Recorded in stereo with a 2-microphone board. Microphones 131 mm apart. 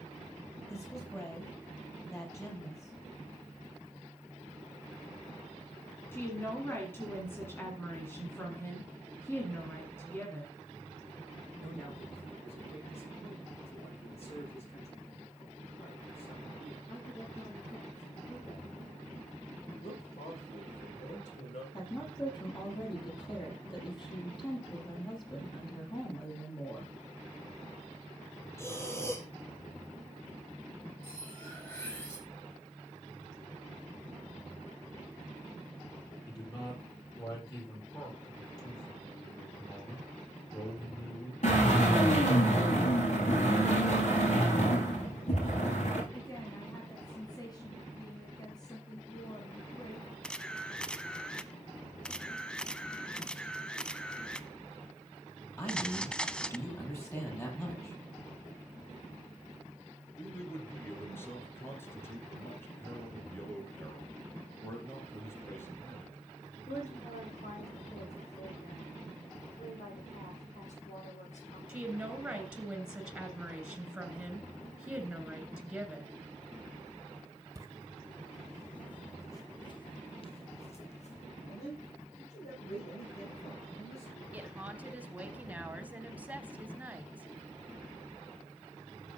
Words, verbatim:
This was brave, that gentleness. She had no right to win such admiration from him. He had no right to give it. No doubt that he was the greatest man to want to serve his country. Look thoughtfully for going to another. Had not Bertram already declared that if she returned to her husband and her home a little more, he did not like even part of the truth of the moment, though he knew again I had that sensation of being against something warm and great. I do. Do you understand that much? Only would he of himself constitute the much herald of yellow peril, were it not for his place in life. Good Helen climbed the hills of Fordham, flew by the path past Waterworks. She had no right to win such admiration from him. He had no right to give it. It haunted his waking hours and obsessed his nights.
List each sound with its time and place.
0.7 s a woman speaking: 20° left (ahead or behind), 5.5 m
6.1 s a woman speaking: 20° left (ahead or behind), 2.5 m
11.6 s a man speaking: 55° left (ahead or behind), 8 m
16.9 s a woman speaking: 65° left (ahead or behind), 5 m
19.7 s a man speaking: 60° left (ahead or behind), 8 m
21.7 s a woman speaking: 40° left (ahead or behind), 6.5 m
28.6 s breathing: 20° left (ahead or behind), 1.9 m
31.0 s cutlery clinking: 20° left (ahead or behind), 5.5 m
36.3 s a man speaking: 30° left (ahead or behind), 6.5 m
41.4 s a drill: 65° left (ahead or behind), 9.5 m
46.1 s a woman speaking: 30° left (ahead or behind), 1.7 m
50.2 s a camera shutter: 5° left (ahead or behind), 0.5 m
55.6 s a man speaking: 25° left (ahead or behind), 6.5 m
60.2 s a man speaking: 20° left (ahead or behind), 3.5 m
66.7 s a woman speaking: 70° left (ahead or behind), 8.5 m
71.7 s a woman speaking: 5° right (ahead or behind), 2 m
77.5 s footsteps: 25° right (ahead or behind), 1.5 m; by 81.3 s 60° left (ahead or behind), 2.5 m
81.4 s a man speaking: 65° left (ahead or behind), 6.5 m
84.3 s a woman speaking: 10° right (ahead or behind), 1.0 m